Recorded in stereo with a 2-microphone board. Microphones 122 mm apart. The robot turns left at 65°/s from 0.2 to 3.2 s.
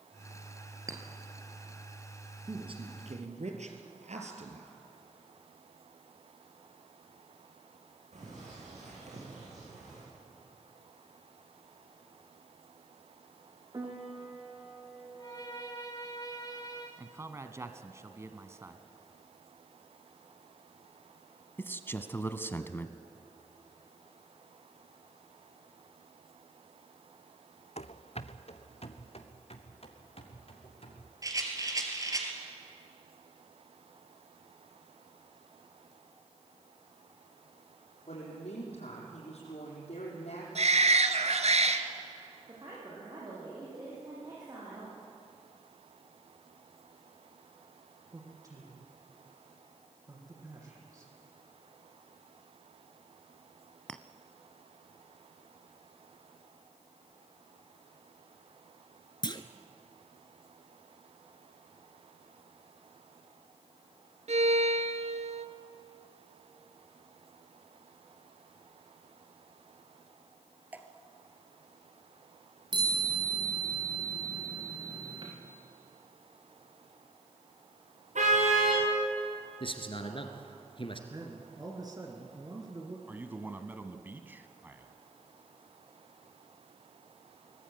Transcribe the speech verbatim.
He was not getting rich fast enough. And Comrade Jackson shall be at my side. It's just a little sentiment. But in the meantime, he was growing very nasty. The Piper, I believe, is in exile. Book two of the Passions. This was not enough. He must... Then, all of a sudden, along to the wood... Are you the one I met on the beach? I am.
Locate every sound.
0.9 s a clink: 30° right (ahead or behind), 2.5 m; by 1.0 s 20° right (ahead or behind), 2.5 m
2.5 s a woman speaking: 35° right, 3.5 m; by 4.7 s 80° right, 3.5 m
8.1 s a bird: 75° right (ahead or behind), 7 m
13.7 s a piano: 30° right (ahead or behind), 4 m
15.2 s a violin: 35° left (ahead or behind), 4 m
17.0 s a man speaking: 25° right (ahead or behind), 1.4 m
21.6 s a man speaking: 20° left (ahead or behind), 1.1 m
27.8 s running footsteps: 60° left (ahead or behind), 0.7 m; by 31.0 s 55° left (ahead or behind), 5.5 m
31.2 s a rattle: 30° right (ahead or behind), 3.5 m
38.1 s a woman speaking: 65° left (ahead or behind), 7.5 m
40.5 s a shout: 65° right (ahead or behind), 2.5 m
42.5 s a woman speaking: 35° right (ahead or behind), 7.5 m
48.1 s a man speaking: 30° right (ahead or behind), 6.5 m
53.9 s a clink: 5° left (ahead or behind), 0.7 m
59.2 s a clunk: 40° left (ahead or behind), 1.1 m
64.3 s a violin: 70° right (ahead or behind), 1.0 m
70.7 s dripping: 15° right (ahead or behind), 1.8 m
72.7 s a chime: 40° right (ahead or behind), 4.5 m
78.2 s a car horn: 80° right, 7 m
79.6 s a man speaking: 45° left (ahead or behind), 2.5 m
81.1 s a man speaking: 35° right (ahead or behind), 3 m
83.1 s a man speaking: 15° right (ahead or behind), 1.5 m